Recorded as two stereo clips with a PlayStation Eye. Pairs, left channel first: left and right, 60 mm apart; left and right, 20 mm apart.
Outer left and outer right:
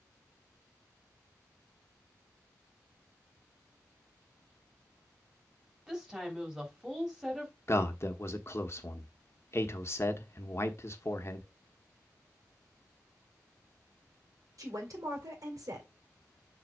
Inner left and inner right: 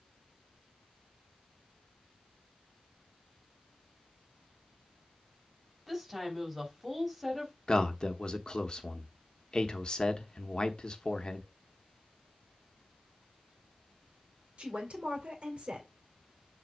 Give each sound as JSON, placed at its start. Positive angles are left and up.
{"t": 5.9, "sound": "a woman speaking", "side_deg": -10, "distance_m": 3.5}
{"t": 7.7, "sound": "a man speaking", "side_deg": 45, "distance_m": 1.2}
{"t": 14.6, "sound": "a woman speaking", "side_deg": -65, "distance_m": 2.5}